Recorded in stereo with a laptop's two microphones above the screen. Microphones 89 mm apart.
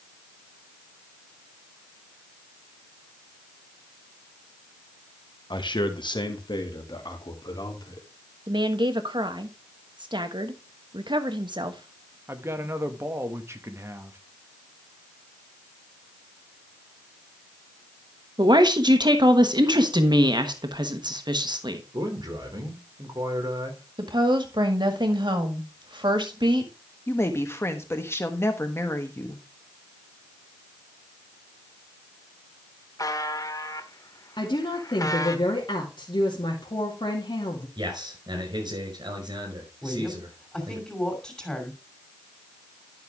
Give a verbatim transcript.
I shared the same fate of the Acquapendente. The man gave a cry, staggered, recovered himself. I've got another ball which you can have. But why should you take all this interest in me? Asked the peasant suspiciously. Good driving, inquired I. Suppose bring nothing home. First beat? You may be friends, but he shall never marry you. I do not think it a very apt to do as my poor friend Hamlet. Yes, and at his age, Alexander, William, Caesar. I think you ought to turn.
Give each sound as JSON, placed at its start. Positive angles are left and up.
{"t": 5.5, "sound": "a man speaking", "side_deg": 65, "distance_m": 1.2}
{"t": 8.5, "sound": "a woman speaking", "side_deg": -70, "distance_m": 1.2}
{"t": 12.3, "sound": "a man speaking", "side_deg": -35, "distance_m": 1.7}
{"t": 18.4, "sound": "a woman speaking", "side_deg": -60, "distance_m": 1.2}
{"t": 21.9, "sound": "a man speaking", "side_deg": -55, "distance_m": 3.0}
{"t": 24.0, "sound": "a woman speaking", "side_deg": -70, "distance_m": 1.9}
{"t": 27.1, "sound": "a woman speaking", "side_deg": 30, "distance_m": 1.2}
{"t": 33.0, "sound": "a buzzer", "side_deg": 45, "distance_m": 0.9}
{"t": 34.4, "sound": "a woman speaking", "side_deg": 70, "distance_m": 2.5}
{"t": 37.8, "sound": "a man speaking", "side_deg": -65, "distance_m": 5.0}
{"t": 39.8, "sound": "a woman speaking", "side_deg": 10, "distance_m": 2.5}